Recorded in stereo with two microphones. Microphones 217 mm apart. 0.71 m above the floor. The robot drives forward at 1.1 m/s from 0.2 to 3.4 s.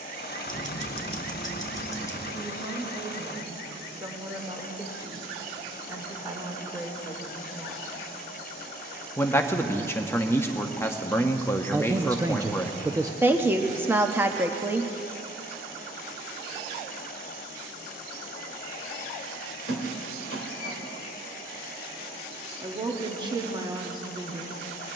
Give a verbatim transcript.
You find older, so more about fifty, after finally embracing independence. Went back to the beach and turning eastward past the burning enclosure I made want to for a point thank you, where but this Thank you, smiled Tad gratefully. I woke and chewed my arms bleeding.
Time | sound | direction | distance
0.5 | ticking | 40° left (ahead or behind) | 1.0 m
2.3 | a woman speaking | 10° right (ahead or behind) | 3 m
9.2 | a man speaking | 10° left (ahead or behind) | 0.9 m
11.7 | a man speaking | 15° right (ahead or behind) | 0.6 m
13.2 | a woman speaking | 10° right (ahead or behind) | 0.8 m
19.7 | a squeak | 80° right | 1.8 m
22.6 | a woman speaking | 20° right (ahead or behind) | 1.3 m